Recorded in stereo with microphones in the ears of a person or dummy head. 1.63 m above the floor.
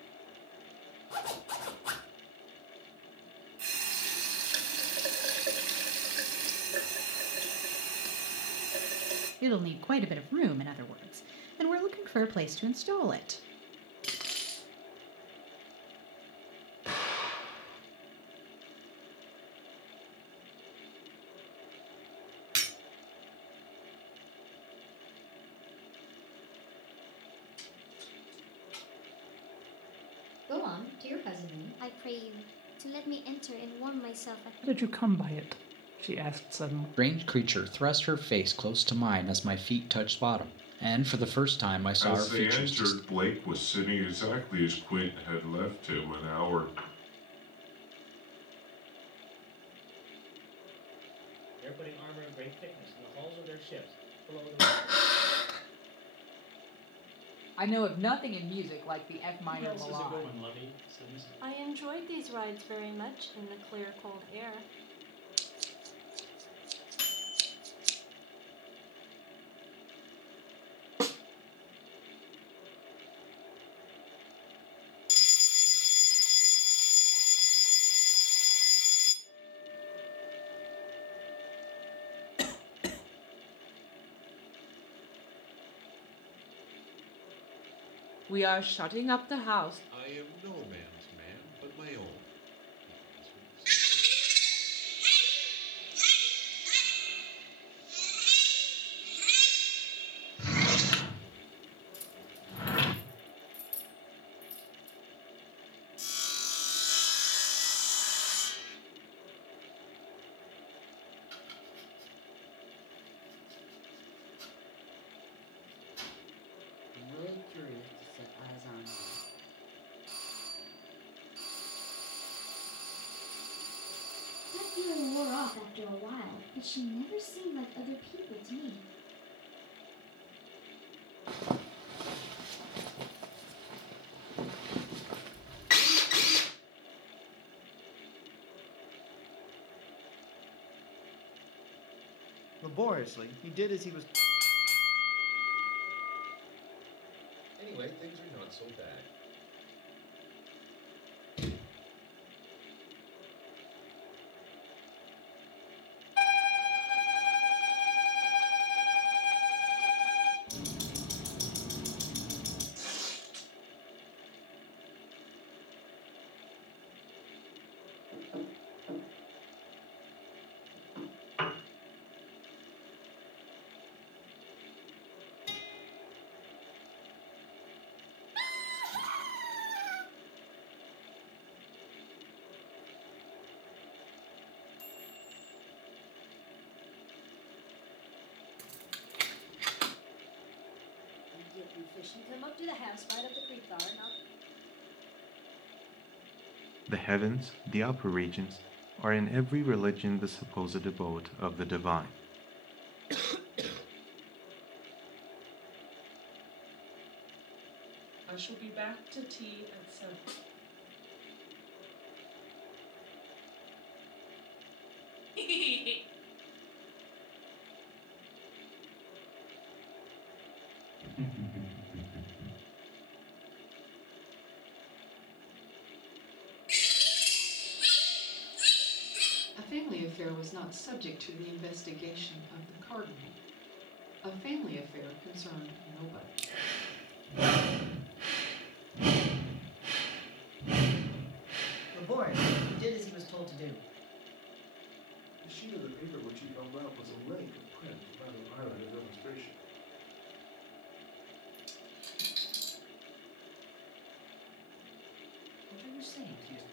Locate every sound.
1.1 s a zipper: 55° left (ahead or behind), 2 m
3.6 s a running tap: 60° right (ahead or behind), 1.4 m
9.4 s a woman speaking: 70° right (ahead or behind), 0.5 m
14.0 s cutlery clinking: 5° left (ahead or behind), 0.7 m
16.9 s an explosion: 15° left (ahead or behind), 2 m
22.6 s breaking glass: 25° right (ahead or behind), 5.5 m
27.6 s a splash: 55° left (ahead or behind), 4 m
30.5 s a woman speaking: 50° right (ahead or behind), 1.8 m
31.8 s a woman speaking: 80° left, 1.2 m
34.6 s a woman speaking: 20° right (ahead or behind), 0.7 m
37.0 s a man speaking: 25° right (ahead or behind), 0.7 m
42.0 s a man speaking: 75° left (ahead or behind), 4.5 m
46.8 s a piano: 55° left (ahead or behind), 6 m
51.6 s a man speaking: 5° right (ahead or behind), 5 m
54.6 s breathing: 75° left (ahead or behind), 1.8 m
57.6 s a woman speaking: 20° left (ahead or behind), 0.7 m
59.5 s a man speaking: 15° right (ahead or behind), 5.5 m
61.4 s a woman speaking: 20° right (ahead or behind), 1.0 m
65.4 s scissors: 75° right (ahead or behind), 0.8 m
67.0 s a microwave: 80° left, 3 m
71.0 s a snare drum: 15° right (ahead or behind), 0.6 m
75.1 s a fire alarm: 55° left (ahead or behind), 1.3 m
79.2 s a flute: 60° left (ahead or behind), 1.6 m
82.4 s a cough: 25° left (ahead or behind), 1.7 m
88.3 s a woman speaking: 10° left (ahead or behind), 0.9 m
89.9 s a man speaking: 55° right (ahead or behind), 1.7 m
93.7 s a bird: 55° right (ahead or behind), 0.7 m
100.4 s a drawer: 20° left (ahead or behind), 1.0 m
101.9 s keys jangling: 15° left (ahead or behind), 2.5 m
106.0 s sawing: 65° left (ahead or behind), 1.4 m
111.3 s chopping: 20° right (ahead or behind), 5 m
116.9 s a man speaking: 60° left (ahead or behind), 2.5 m
118.8 s a doorbell: centre (ahead or behind), 6.5 m
124.5 s a woman speaking: 25° left (ahead or behind), 5.5 m
131.3 s a zipper: 20° right (ahead or behind), 0.6 m
135.7 s a drill: 45° left (ahead or behind), 3.5 m
142.6 s a man speaking: 35° left (ahead or behind), 0.6 m
144.1 s a bell: 35° left (ahead or behind), 1.1 m
147.6 s a man speaking: 35° right (ahead or behind), 3 m
151.4 s a thud: 25° left (ahead or behind), 2.5 m
156.2 s a violin: 45° left (ahead or behind), 1.4 m
160.5 s ticking: 15° left (ahead or behind), 2 m
162.8 s tearing paper: 10° right (ahead or behind), 1.2 m
168.1 s knocking: 30° right (ahead or behind), 6 m
171.4 s a piano: centre (ahead or behind), 4 m
175.5 s a guitar: 35° left (ahead or behind), 4 m
178.3 s laughter: 60° right (ahead or behind), 2.0 m
184.8 s a chime: 80° left, 3.5 m
188.6 s keys jangling: 25° right (ahead or behind), 0.5 m
191.3 s a woman speaking: 30° left (ahead or behind), 1.7 m
193.1 s a squeak: 20° right (ahead or behind), 3.5 m
196.9 s a man speaking: 5° right (ahead or behind), 0.5 m
203.1 s a cough: 55° right (ahead or behind), 0.8 m
208.3 s a woman speaking: 40° right (ahead or behind), 4 m
210.3 s a snare drum: 65° left (ahead or behind), 2.5 m
215.4 s a giggle: 60° left (ahead or behind), 1.8 m
221.0 s laughter: 10° right (ahead or behind), 7.5 m
226.7 s a bird: 45° left (ahead or behind), 2 m
229.6 s a woman speaking: 5° left (ahead or behind), 5.5 m
236.4 s breathing: 40° right (ahead or behind), 0.7 m
241.9 s a man speaking: 60° left (ahead or behind), 7 m
245.4 s a man speaking: 50° left (ahead or behind), 4 m
251.5 s a dropped coin: 20° right (ahead or behind), 5.5 m
255.7 s a man speaking: centre (ahead or behind), 6.5 m